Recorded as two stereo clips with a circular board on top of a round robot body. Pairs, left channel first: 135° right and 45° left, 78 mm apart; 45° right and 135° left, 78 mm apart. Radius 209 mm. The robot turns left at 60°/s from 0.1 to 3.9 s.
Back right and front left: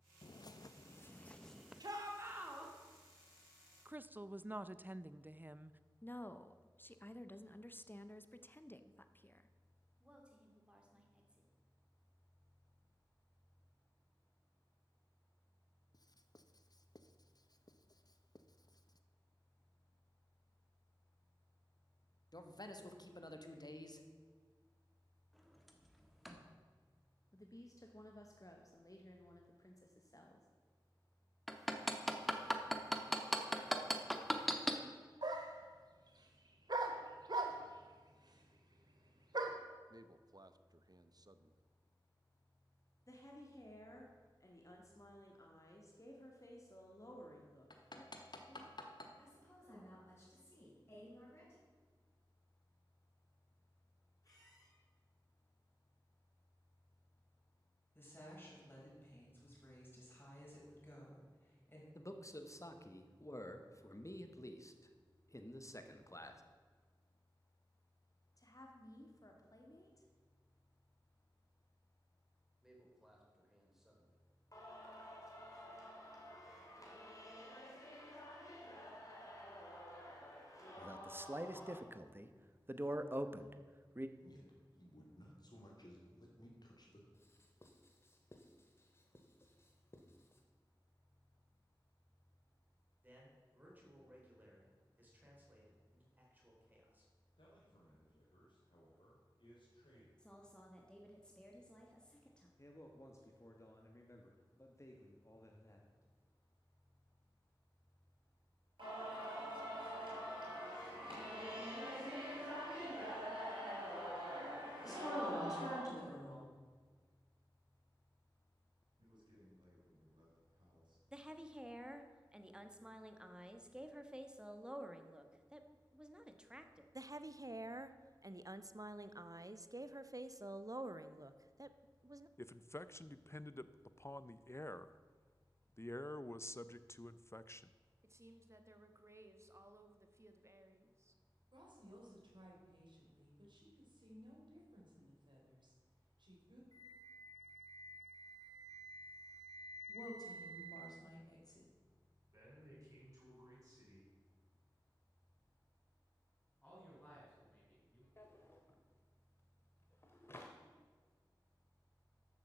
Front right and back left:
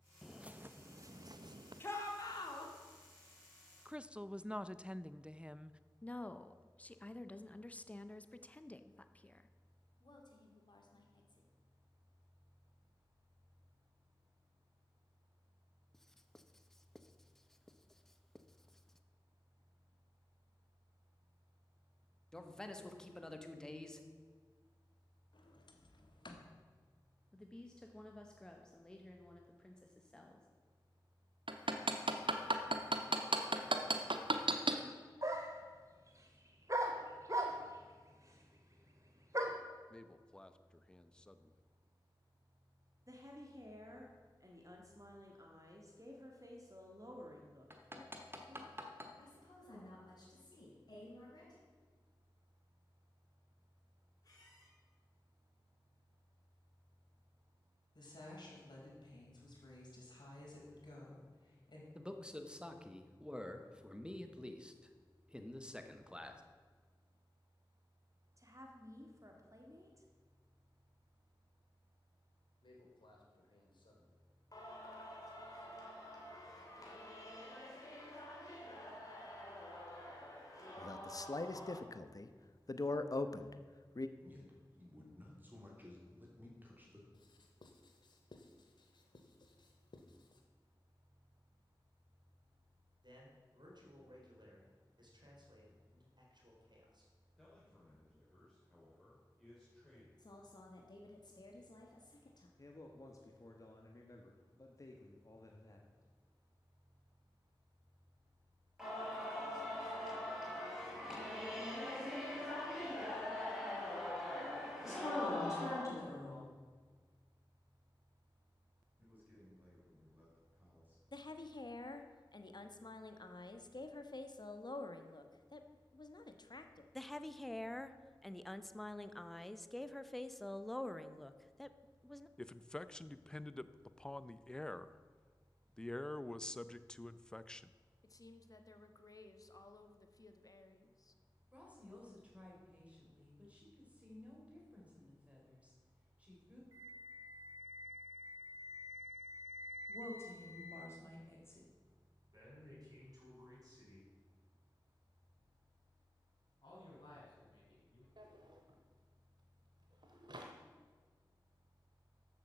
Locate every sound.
0.2 s a bird: 140° right, 0.6 m; by 1.8 s 125° left, 0.6 m
1.8 s a shout: 15° left, 2.5 m; by 2.7 s 40° right, 2.5 m
3.9 s a woman speaking: 80° left, 0.7 m; by 5.8 s 75° left, 0.7 m
6.0 s a woman speaking: 100° right, 0.9 m
10.0 s a woman speaking: 30° right, 2.5 m
15.9 s writing: 130° right, 0.9 m
22.3 s a man speaking: 125° right, 1.6 m
25.3 s a sliding door: 45° right, 1.5 m
27.3 s a woman speaking: 120° right, 1.4 m
31.5 s hammering: 135° left, 0.8 m
35.2 s a dog barking: 80° left, 0.9 m
39.9 s a man speaking: 30° left, 0.9 m
43.1 s a woman speaking: straight behind, 1.6 m
47.7 s hammering: 165° right, 1.3 m
49.2 s a woman speaking: 70° right, 4.5 m
54.2 s a squeak: 90° right, 4.5 m
58.0 s a woman speaking: 70° right, 4.5 m
62.0 s a man speaking: 155° right, 1.4 m
68.4 s a woman speaking: 175° right, 1.6 m
72.6 s a man speaking: 40° right, 3.5 m
74.5 s singing: 85° right, 3 m
80.8 s a man speaking: 15° right, 1.0 m
84.2 s a man speaking: 160° right, 3 m
87.1 s writing: 75° right, 0.7 m
93.0 s a man speaking: 115° left, 4 m
97.4 s a man speaking: 135° right, 3 m
100.2 s a woman speaking: 55° right, 1.6 m
102.6 s a man speaking: 85° right, 1.3 m
108.8 s singing: 55° left, 7 m
114.8 s a woman speaking: 90° right, 3 m
119.0 s a man speaking: 70° left, 6.5 m
121.1 s a woman speaking: 35° right, 1.3 m
127.0 s a woman speaking: 40° left, 0.9 m
132.4 s a man speaking: 120° right, 0.7 m
138.0 s a woman speaking: 5° right, 1.3 m
141.5 s a woman speaking: 60° left, 4 m
146.7 s a flute: 170° right, 1.1 m
149.9 s a woman speaking: 100° right, 1.9 m
152.3 s a man speaking: 90° left, 6.5 m
156.6 s a man speaking: 55° right, 5 m
158.2 s a drawer: 165° left, 0.8 m